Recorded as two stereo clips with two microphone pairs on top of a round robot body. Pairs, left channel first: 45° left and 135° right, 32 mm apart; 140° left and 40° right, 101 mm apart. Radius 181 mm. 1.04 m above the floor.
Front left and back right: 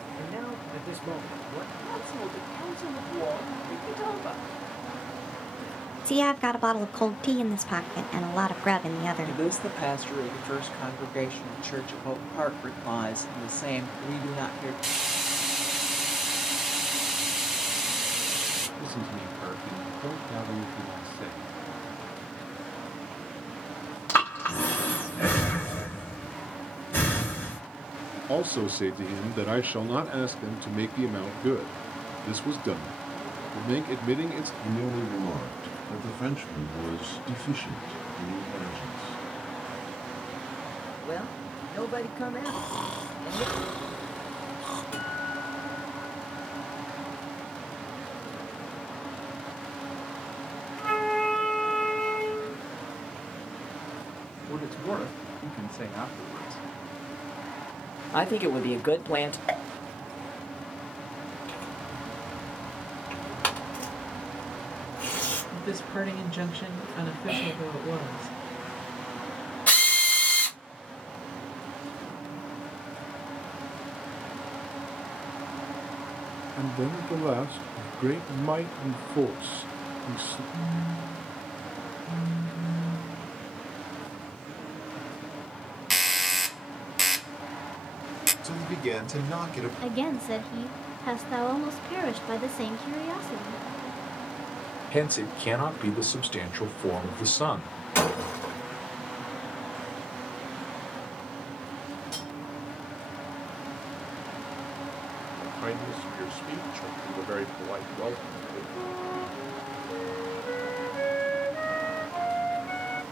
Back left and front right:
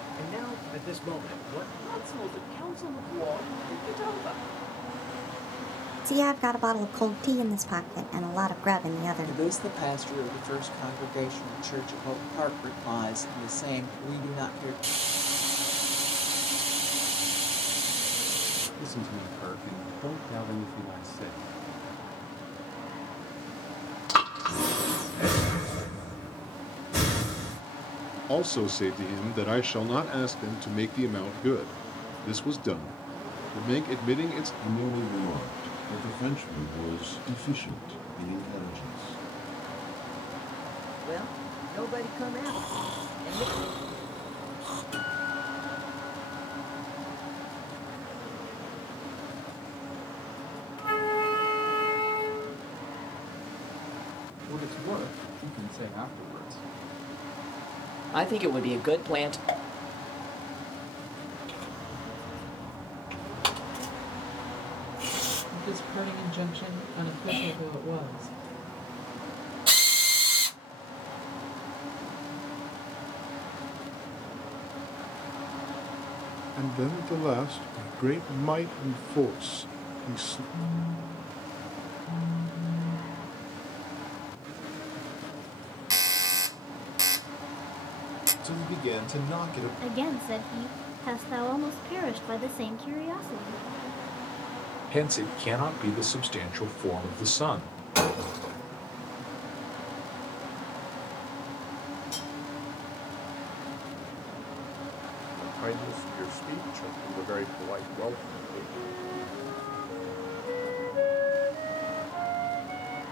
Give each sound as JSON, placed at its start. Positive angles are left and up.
{"t": 0.2, "sound": "a man speaking", "azimuth_deg": -145, "distance_m": 0.6}
{"t": 1.8, "sound": "a woman speaking", "azimuth_deg": 70, "distance_m": 0.9}
{"t": 6.0, "sound": "a woman speaking", "azimuth_deg": 5, "distance_m": 0.6}
{"t": 9.3, "sound": "a woman speaking", "azimuth_deg": 90, "distance_m": 0.6}
{"t": 14.8, "sound": "frying", "azimuth_deg": -55, "distance_m": 0.9}
{"t": 18.8, "sound": "a man speaking", "azimuth_deg": 180, "distance_m": 0.9}
{"t": 24.1, "sound": "breathing", "azimuth_deg": 45, "distance_m": 0.7}
{"t": 28.3, "sound": "a man speaking", "azimuth_deg": -150, "distance_m": 0.5}
{"t": 34.6, "sound": "a man speaking", "azimuth_deg": 125, "distance_m": 0.8}
{"t": 41.0, "sound": "a man speaking", "azimuth_deg": 40, "distance_m": 0.7}
{"t": 42.5, "sound": "snoring", "azimuth_deg": -20, "distance_m": 0.8}
{"t": 44.9, "sound": "a guitar", "azimuth_deg": -10, "distance_m": 1.3}
{"t": 50.8, "sound": "a flute", "azimuth_deg": 110, "distance_m": 0.8}
{"t": 54.5, "sound": "a man speaking", "azimuth_deg": -10, "distance_m": 1.1}
{"t": 58.1, "sound": "a man speaking", "azimuth_deg": 50, "distance_m": 0.6}
{"t": 59.5, "sound": "a pop", "azimuth_deg": 95, "distance_m": 0.5}
{"t": 61.5, "sound": "tearing paper", "azimuth_deg": -5, "distance_m": 1.2}
{"t": 65.5, "sound": "a woman speaking", "azimuth_deg": -40, "distance_m": 1.4}
{"t": 67.3, "sound": "whispering", "azimuth_deg": 135, "distance_m": 0.6}
{"t": 69.7, "sound": "a drill", "azimuth_deg": -5, "distance_m": 1.0}
{"t": 76.6, "sound": "a man speaking", "azimuth_deg": -130, "distance_m": 0.7}
{"t": 80.5, "sound": "a phone buzzing", "azimuth_deg": 110, "distance_m": 0.6}
{"t": 85.9, "sound": "a doorbell", "azimuth_deg": -35, "distance_m": 0.6}
{"t": 88.4, "sound": "a man speaking", "azimuth_deg": 120, "distance_m": 1.1}
{"t": 89.8, "sound": "a woman speaking", "azimuth_deg": 30, "distance_m": 0.8}
{"t": 94.9, "sound": "a man speaking", "azimuth_deg": 65, "distance_m": 1.0}
{"t": 98.0, "sound": "breaking glass", "azimuth_deg": 30, "distance_m": 1.6}
{"t": 102.1, "sound": "cutlery clinking", "azimuth_deg": 135, "distance_m": 0.7}
{"t": 105.3, "sound": "a man speaking", "azimuth_deg": 170, "distance_m": 0.7}
{"t": 108.7, "sound": "a flute", "azimuth_deg": 0, "distance_m": 0.9}